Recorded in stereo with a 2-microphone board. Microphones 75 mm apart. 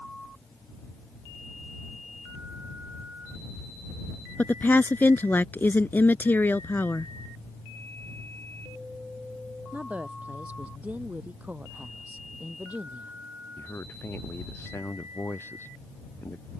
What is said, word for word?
But the passive intellect is an immaterial power. My birthplace was Dinwiddie Courthouse in Virginia. He heard faintly the sound of voices and the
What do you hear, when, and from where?
4.4 s a woman speaking: 25° left (ahead or behind)
9.7 s a woman speaking: 20° right (ahead or behind)
13.6 s a man speaking: 30° left (ahead or behind)